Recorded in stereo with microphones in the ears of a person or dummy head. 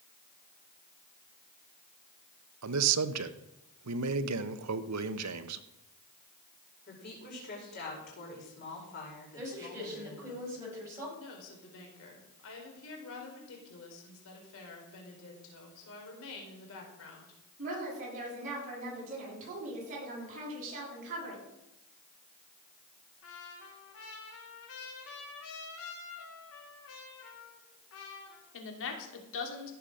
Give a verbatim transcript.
On this subject, we may again quote William James. Her feet were stretched out toward a small fire that There's a tradition that Queen Elizabeth herself. No, said the banker. I have appeared rather ridiculous since that affair of Benedetto, so I remain in the background. Marilla said there was enough for another dinner and told me to set it on the pantry shelf and cover it. In the next, a dozen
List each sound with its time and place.
2.6 s a man speaking: 80° right, 0.9 m
6.9 s a woman speaking: 55° left (ahead or behind), 5 m
9.3 s a woman speaking: 15° right (ahead or behind), 7.5 m
11.2 s a woman speaking: 75° left (ahead or behind), 4.5 m
17.6 s a woman speaking: 40° right (ahead or behind), 8 m
23.2 s a trumpet: 70° left (ahead or behind), 2.5 m
28.5 s a woman speaking: 70° left (ahead or behind), 2.5 m